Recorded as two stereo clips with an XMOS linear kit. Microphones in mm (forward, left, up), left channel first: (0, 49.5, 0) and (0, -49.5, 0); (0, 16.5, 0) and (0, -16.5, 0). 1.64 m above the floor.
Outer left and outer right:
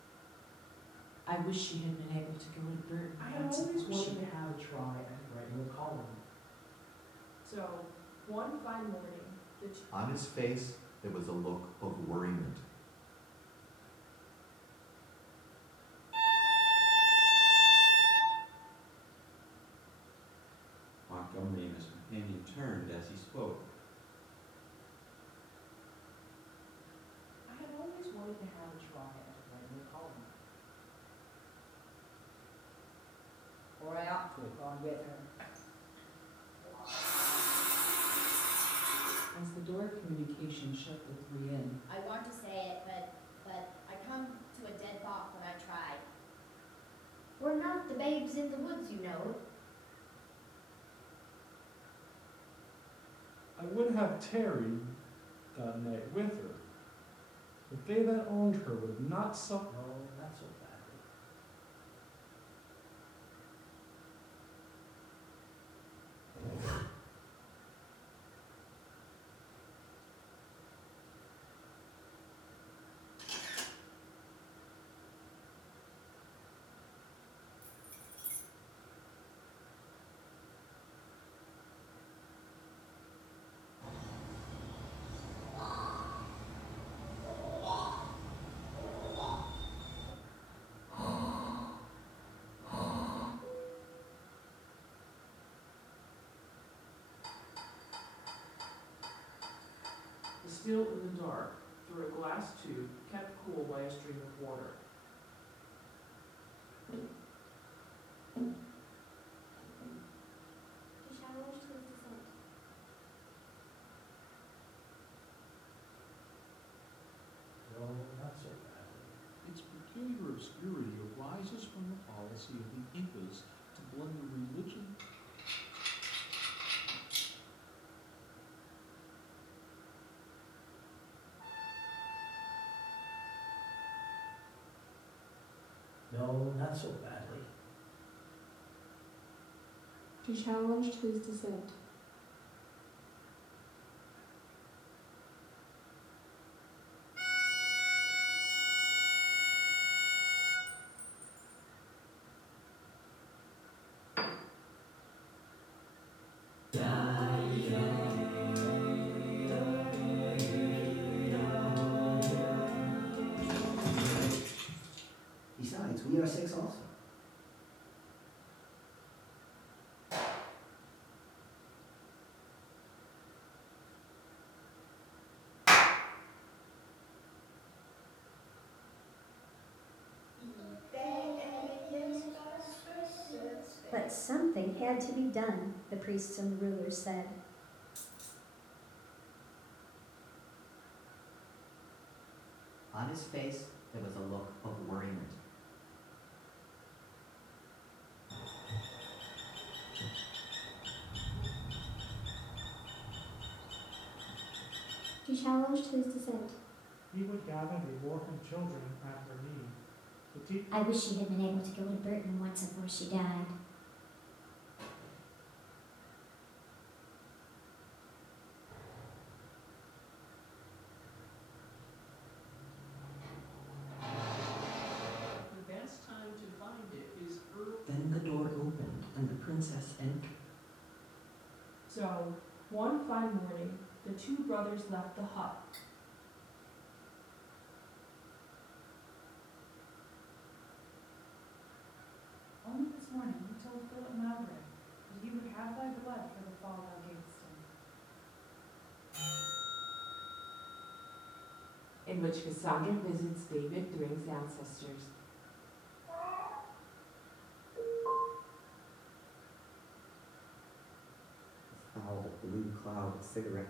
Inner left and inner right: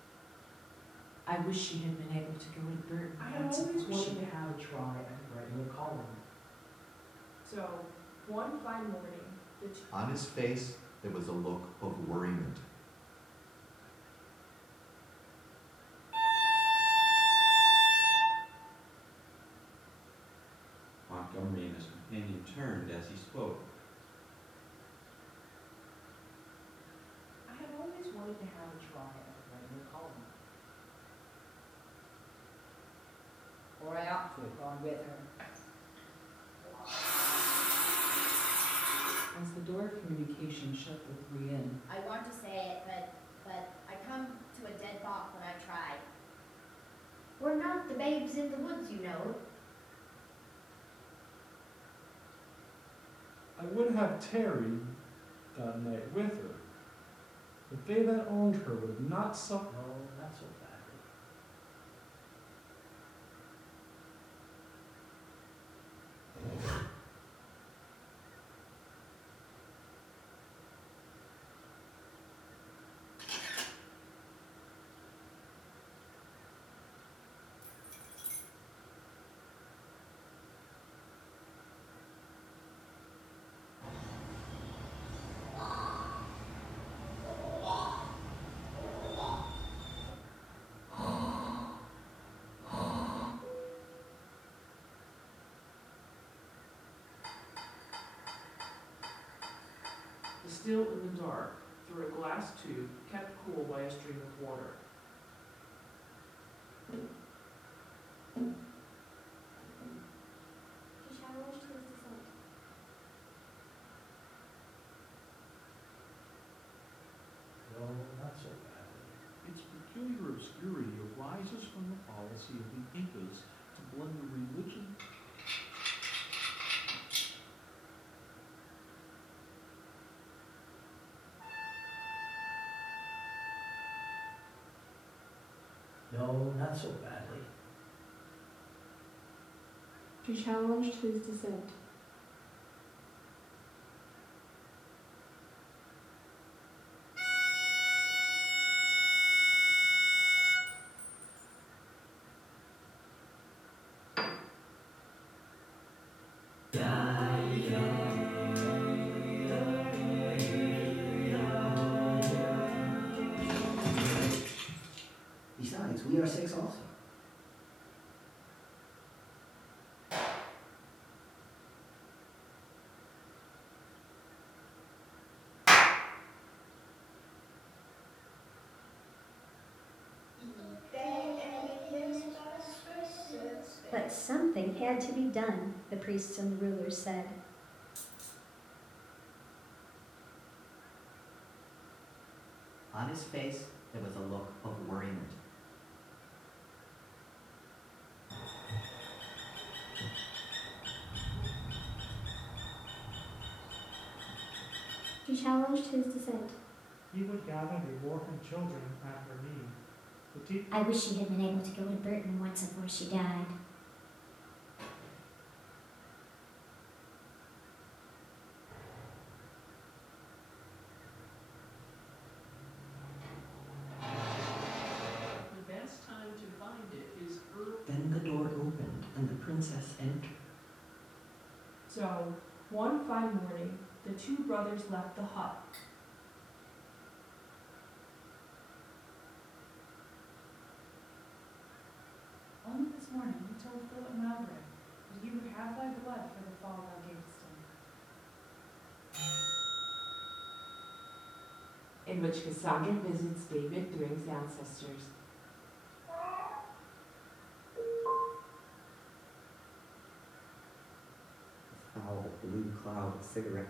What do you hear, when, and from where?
1.3 s a woman speaking: 65° left (ahead or behind), 1.0 m
3.2 s a woman speaking: 80° left, 1.1 m
7.5 s a woman speaking: 70° left (ahead or behind), 1.4 m
9.9 s a man speaking: 20° left (ahead or behind), 0.8 m
16.1 s a violin: 65° right (ahead or behind), 0.6 m
21.1 s a man speaking: 35° left (ahead or behind), 1.8 m
27.5 s a woman speaking: 80° left, 1.5 m
33.8 s a woman speaking: 25° left (ahead or behind), 1.8 m
35.4 s a running tap: 45° left (ahead or behind), 1.2 m
39.3 s a woman speaking: 55° left (ahead or behind), 1.3 m
41.9 s a woman speaking: 80° left, 0.9 m
47.4 s a woman speaking: 55° left (ahead or behind), 1.4 m
53.6 s a man speaking: 5° left (ahead or behind), 0.8 m
59.7 s a man speaking: 30° left (ahead or behind), 1.7 m
66.3 s a zipper: 20° right (ahead or behind), 1.5 m
73.2 s a camera shutter: 70° left (ahead or behind), 0.8 m
77.6 s keys jangling: 20° left (ahead or behind), 0.6 m
83.8 s laughter: 30° left (ahead or behind), 1.7 m
90.2 s breathing: 15° left (ahead or behind), 0.7 m
93.4 s a piano: 15° right (ahead or behind), 0.6 m
97.1 s a rattle: 65° left (ahead or behind), 0.6 m
100.4 s a woman speaking: 40° left (ahead or behind), 1.8 m
106.9 s tapping: 15° left (ahead or behind), 0.9 m
111.0 s a woman speaking: 20° left (ahead or behind), 1.1 m
117.7 s a man speaking: 30° left (ahead or behind), 0.8 m
119.4 s a man speaking: 75° left (ahead or behind), 0.5 m
125.0 s breathing: 60° left (ahead or behind), 1.2 m
131.4 s a trumpet: 50° left (ahead or behind), 1.3 m
136.1 s a man speaking: 50° left (ahead or behind), 1.3 m
140.2 s a woman speaking: 50° right (ahead or behind), 0.6 m
147.2 s a violin: 15° left (ahead or behind), 1.0 m
150.7 s a clink: 25° right (ahead or behind), 0.9 m
154.2 s a piano: 20° left (ahead or behind), 0.6 m
156.7 s singing: 50° right (ahead or behind), 0.6 m
163.4 s crumpling: 30° left (ahead or behind), 0.8 m
165.6 s a man speaking: 35° left (ahead or behind), 1.5 m
170.1 s a gunshot: 30° right (ahead or behind), 1.0 m
175.7 s a clap: 5° left (ahead or behind), 0.7 m
180.4 s singing: 15° right (ahead or behind), 0.7 m
183.9 s a woman speaking: 25° right (ahead or behind), 0.7 m
187.9 s a dropped coin: centre (ahead or behind), 1.5 m
192.9 s a man speaking: 40° left (ahead or behind), 0.8 m
198.3 s a bird: 85° left, 0.6 m
205.2 s a woman speaking: 50° left (ahead or behind), 0.9 m
207.1 s a man speaking: 30° left (ahead or behind), 0.6 m
210.7 s a woman speaking: 55° left (ahead or behind), 0.8 m
214.8 s a squeak: 30° left (ahead or behind), 1.9 m
218.7 s a sliding door: 10° right (ahead or behind), 1.4 m
225.5 s a woman speaking: 40° left (ahead or behind), 1.2 m
227.9 s a woman speaking: 55° left (ahead or behind), 1.5 m
231.9 s a woman speaking: 85° left, 1.6 m
235.7 s cutlery clinking: 50° left (ahead or behind), 1.7 m
242.6 s a woman speaking: 15° left (ahead or behind), 1.1 m
249.1 s a bell: 25° left (ahead or behind), 1.6 m
252.1 s a woman speaking: 35° left (ahead or behind), 1.1 m
256.1 s a cat meowing: 15° left (ahead or behind), 1.3 m
257.8 s an alarm: 20° left (ahead or behind), 1.8 m
261.7 s a man speaking: 25° left (ahead or behind), 1.4 m